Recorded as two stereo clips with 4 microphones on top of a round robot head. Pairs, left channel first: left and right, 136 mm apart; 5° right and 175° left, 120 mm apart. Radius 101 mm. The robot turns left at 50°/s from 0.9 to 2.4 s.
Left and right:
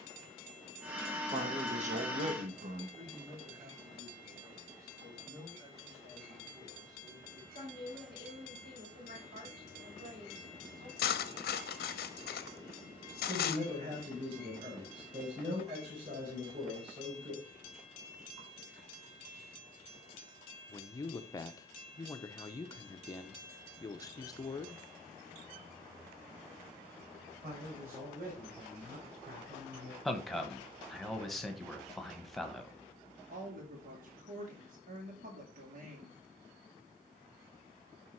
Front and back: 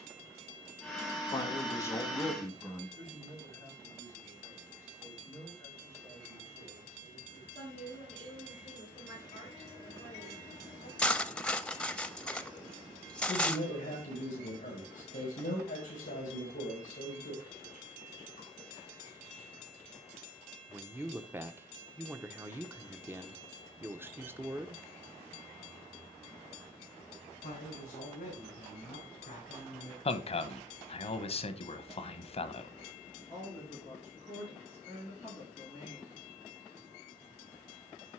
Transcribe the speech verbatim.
Fire was already burning. Treating other houses as ours, so no exercising kids get addicted. Some new and alien things in my park or brain. Treating other half to use in ours, there's no exercising world so good. When you look back, you wonder how you couldn't have been, you'll excuse the word, Fire was already burning and burning Come, away. come. I always said you were a fine fellow. All Linda Park's recordings are in the public domain.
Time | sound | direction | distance
1.3 | a man speaking | 40° right | 1.4 m
3.0 | a man speaking | 155° right | 3 m
7.5 | a woman speaking | 65° right | 4 m
11.0 | cutlery clinking | 80° left | 0.7 m
13.3 | a man speaking | 35° right | 5.5 m
17.4 | chewing | 50° right | 4 m
20.7 | a man speaking | 120° left | 0.8 m
27.4 | a man speaking | 45° right | 3.5 m
30.1 | a man speaking | straight ahead | 1.0 m
33.3 | a woman speaking | 100° right | 2.5 m